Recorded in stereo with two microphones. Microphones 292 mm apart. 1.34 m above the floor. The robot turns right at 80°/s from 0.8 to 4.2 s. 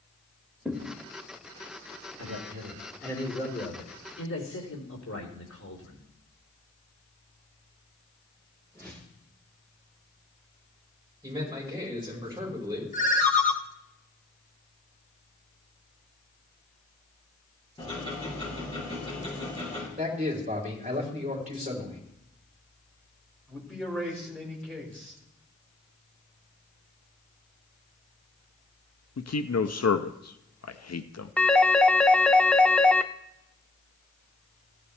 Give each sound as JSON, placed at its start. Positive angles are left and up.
{"t": 0.7, "sound": "a thud", "side_deg": -5, "distance_m": 1.5}
{"t": 2.2, "sound": "a man speaking", "azimuth_deg": -65, "distance_m": 3.5}
{"t": 8.7, "sound": "a whoosh", "side_deg": 10, "distance_m": 8.0}
{"t": 11.2, "sound": "a man speaking", "side_deg": -15, "distance_m": 5.5}
{"t": 12.9, "sound": "a ringtone", "side_deg": 25, "distance_m": 1.1}
{"t": 17.8, "sound": "ticking", "side_deg": 15, "distance_m": 5.5}
{"t": 20.0, "sound": "a man speaking", "side_deg": -25, "distance_m": 4.0}
{"t": 23.5, "sound": "a man speaking", "side_deg": 5, "distance_m": 5.0}
{"t": 29.2, "sound": "a man speaking", "side_deg": 60, "distance_m": 0.6}
{"t": 31.4, "sound": "a phone ringing", "side_deg": 5, "distance_m": 0.6}